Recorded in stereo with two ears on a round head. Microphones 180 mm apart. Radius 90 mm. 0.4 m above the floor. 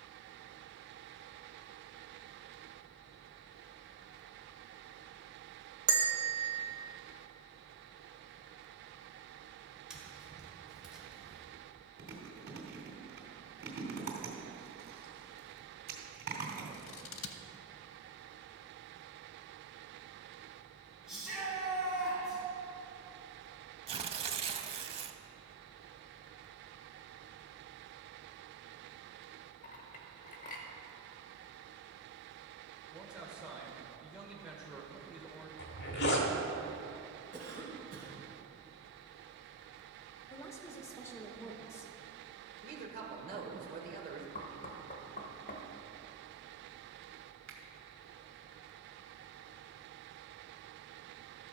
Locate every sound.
5.9 s a bell: 20° right (ahead or behind), 1.1 m
9.9 s tapping: 5° right (ahead or behind), 1.5 m
12.0 s chewing: 50° right (ahead or behind), 2.5 m
16.7 s scissors: 65° left (ahead or behind), 0.7 m
21.1 s a shout: centre (ahead or behind), 3.5 m
23.9 s tearing paper: 25° right (ahead or behind), 0.7 m
29.6 s a clink: 35° left (ahead or behind), 1.1 m
32.9 s a man speaking: 5° right (ahead or behind), 1.7 m
35.6 s a zipper: 50° left (ahead or behind), 1.4 m
37.3 s a cough: 45° right (ahead or behind), 3.5 m
40.3 s a woman speaking: 15° left (ahead or behind), 1.0 m
42.6 s a woman speaking: 40° right (ahead or behind), 1.6 m
44.4 s knocking: 35° left (ahead or behind), 1.0 m
47.5 s a finger snap: 60° right (ahead or behind), 2.0 m